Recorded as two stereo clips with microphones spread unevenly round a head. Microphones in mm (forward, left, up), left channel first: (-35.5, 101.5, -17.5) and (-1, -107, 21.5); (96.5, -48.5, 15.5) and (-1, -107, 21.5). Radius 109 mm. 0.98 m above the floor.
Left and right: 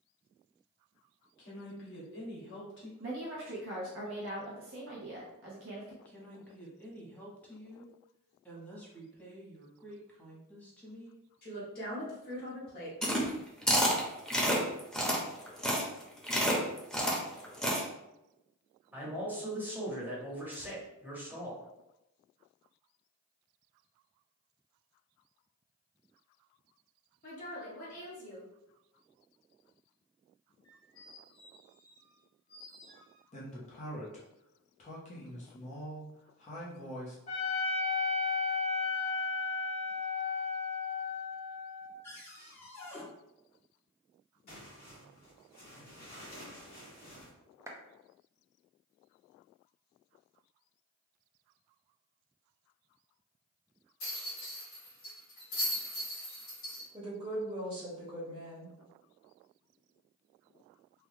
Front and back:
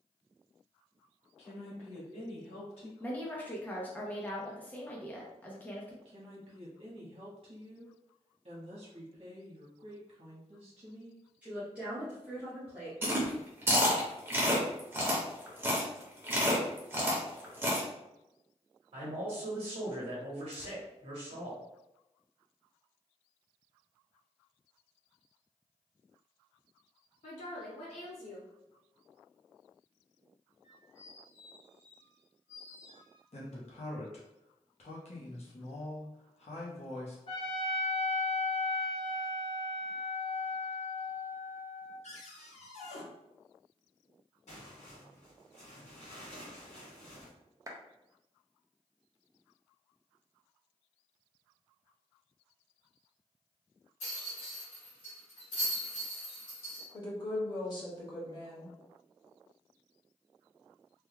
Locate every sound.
1.4 s a woman speaking: 70° left, 1.7 m
3.0 s a woman speaking: 45° right, 0.8 m
6.0 s a woman speaking: 175° left, 1.0 m
11.4 s a woman speaking: 130° left, 1.4 m
13.0 s chewing: 150° right, 0.7 m
18.9 s a man speaking: 170° right, 1.0 m
20.5 s tearing paper: 35° right, 0.5 m
27.2 s a woman speaking: 45° left, 1.7 m
30.6 s a squeak: 30° left, 1.3 m
33.3 s a man speaking: 50° left, 0.9 m
37.3 s a trumpet: 50° left, 1.1 m
42.0 s a cupboard door: 15° left, 1.0 m
44.5 s tearing paper: 50° left, 1.8 m
47.7 s a clap: 160° right, 0.5 m
54.0 s a rattle: 60° left, 1.9 m
56.9 s a woman speaking: 10° right, 1.8 m